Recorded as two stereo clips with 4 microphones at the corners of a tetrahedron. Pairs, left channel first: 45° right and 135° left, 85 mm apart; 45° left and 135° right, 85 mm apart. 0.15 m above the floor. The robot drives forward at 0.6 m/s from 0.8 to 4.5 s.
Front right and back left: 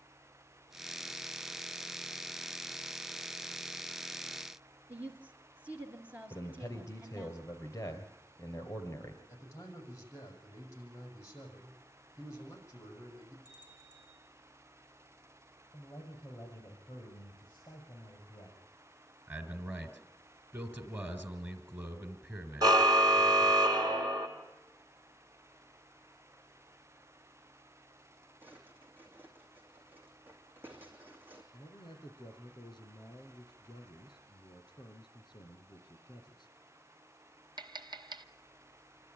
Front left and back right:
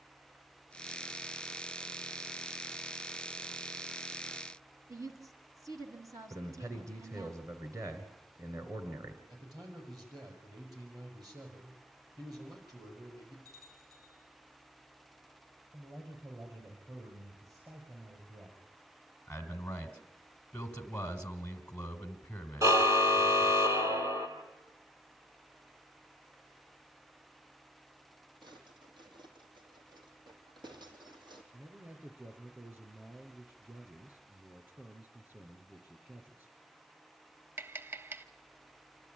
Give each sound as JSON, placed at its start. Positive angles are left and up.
{"t": 4.9, "sound": "a woman speaking", "azimuth_deg": -160, "distance_m": 2.0}
{"t": 6.3, "sound": "a man speaking", "azimuth_deg": -90, "distance_m": 2.5}
{"t": 9.3, "sound": "a man speaking", "azimuth_deg": -95, "distance_m": 6.0}
{"t": 13.4, "sound": "a bell", "azimuth_deg": -90, "distance_m": 4.5}
{"t": 15.7, "sound": "a man speaking", "azimuth_deg": -95, "distance_m": 4.5}
{"t": 19.3, "sound": "a man speaking", "azimuth_deg": 100, "distance_m": 1.7}
{"t": 22.6, "sound": "a car horn", "azimuth_deg": 175, "distance_m": 2.0}
{"t": 28.4, "sound": "a drawer", "azimuth_deg": -160, "distance_m": 2.5}
{"t": 31.5, "sound": "a man speaking", "azimuth_deg": -75, "distance_m": 4.0}
{"t": 37.6, "sound": "tapping", "azimuth_deg": 160, "distance_m": 0.8}